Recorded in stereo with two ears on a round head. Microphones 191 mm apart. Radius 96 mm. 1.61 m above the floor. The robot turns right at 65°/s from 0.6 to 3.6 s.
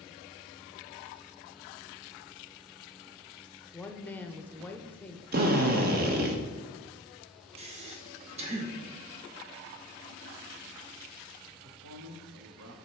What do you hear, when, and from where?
3.7 s a woman speaking: 10° left (ahead or behind), 0.7 m
5.3 s a drill: 45° right (ahead or behind), 1.1 m
7.6 s breathing: 30° right (ahead or behind), 1.2 m
11.5 s a man speaking: 70° right (ahead or behind), 1.3 m